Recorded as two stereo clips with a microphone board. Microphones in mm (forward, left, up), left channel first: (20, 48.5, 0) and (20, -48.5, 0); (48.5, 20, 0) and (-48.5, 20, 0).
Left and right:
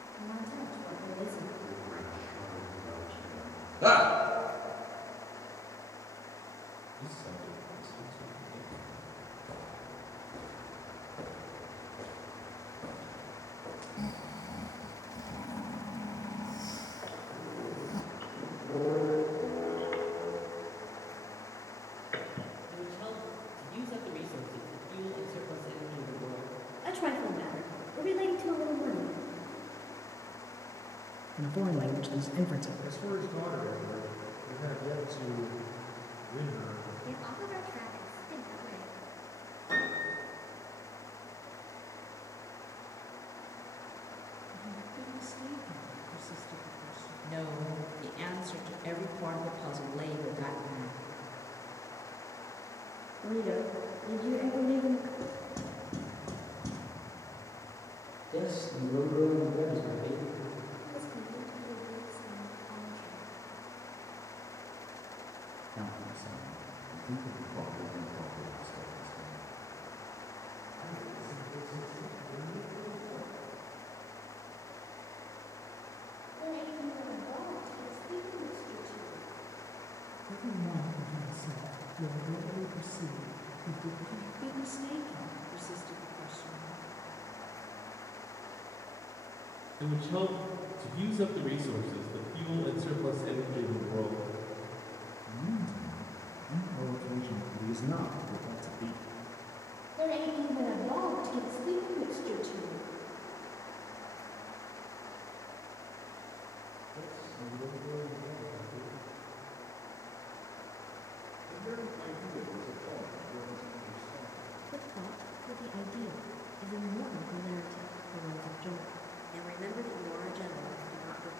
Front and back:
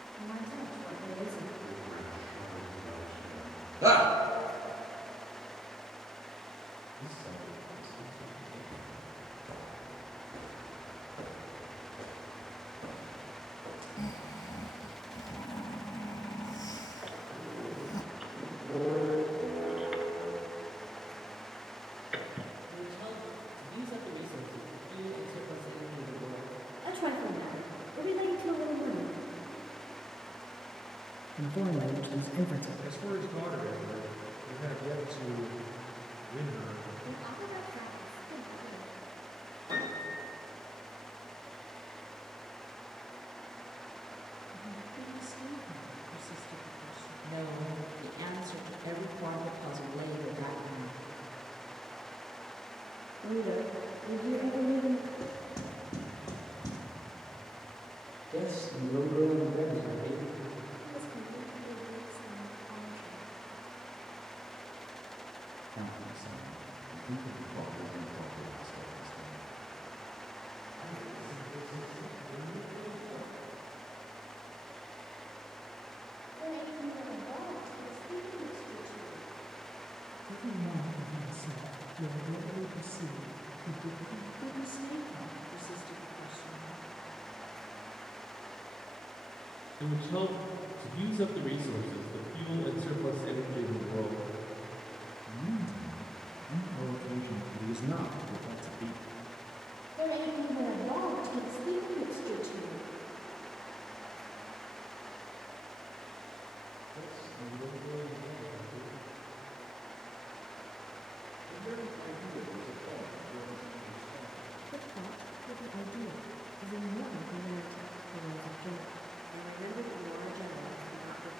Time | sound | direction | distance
0.2 | a woman speaking | 100° left | 4.5 m
1.6 | a man speaking | 175° right | 4.5 m
3.8 | a shout | 135° right | 2 m
7.0 | a man speaking | 100° left | 4.5 m
8.7 | footsteps | 125° left | 4.5 m
14.0 | snoring | 45° left | 0.9 m
17.0 | a squeak | 105° left | 0.9 m
22.7 | a man speaking | 165° left | 3 m
26.8 | a woman speaking | 175° left | 2.5 m
31.4 | a man speaking | 15° right | 1.1 m
32.8 | a man speaking | 105° left | 1.9 m
37.0 | a woman speaking | 165° left | 1.6 m
39.7 | a piano | 140° left | 4.5 m
44.5 | a woman speaking | 90° right | 2 m
47.2 | a woman speaking | 170° left | 1.6 m
53.2 | a woman speaking | 170° right | 1.5 m
55.2 | knocking | 45° right | 2 m
58.3 | a man speaking | 120° left | 5 m
60.8 | a woman speaking | 115° left | 2 m
65.8 | a man speaking | 150° right | 3 m
70.8 | a man speaking | 110° left | 5 m
76.4 | a woman speaking | 100° left | 4.5 m
80.3 | a man speaking | 150° left | 1.6 m
84.0 | a woman speaking | 20° right | 1.7 m
89.8 | a man speaking | 65° right | 1.8 m
95.3 | a man speaking | 65° left | 2 m
97.5 | a man speaking | 100° left | 1.3 m
100.0 | a woman speaking | 130° right | 3 m
107.0 | a man speaking | 145° right | 2.5 m
111.5 | a man speaking | straight behind | 3 m
114.7 | a woman speaking | 30° left | 1.1 m
119.3 | a woman speaking | straight behind | 1.3 m